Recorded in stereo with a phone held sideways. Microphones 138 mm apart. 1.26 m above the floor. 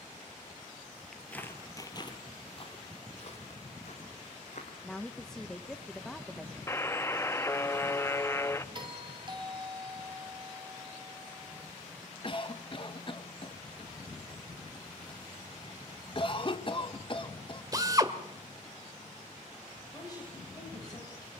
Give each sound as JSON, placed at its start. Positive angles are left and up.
{"t": 1.1, "sound": "footsteps", "side_deg": 5, "distance_m": 1.8}
{"t": 4.8, "sound": "a woman speaking", "side_deg": 5, "distance_m": 1.3}
{"t": 6.7, "sound": "a buzzer", "side_deg": 20, "distance_m": 0.6}
{"t": 8.8, "sound": "a doorbell", "side_deg": -35, "distance_m": 4.0}
{"t": 12.2, "sound": "a cough", "side_deg": 40, "distance_m": 1.4}
{"t": 17.7, "sound": "a drill", "side_deg": -25, "distance_m": 1.8}
{"t": 19.9, "sound": "a woman speaking", "side_deg": 30, "distance_m": 7.5}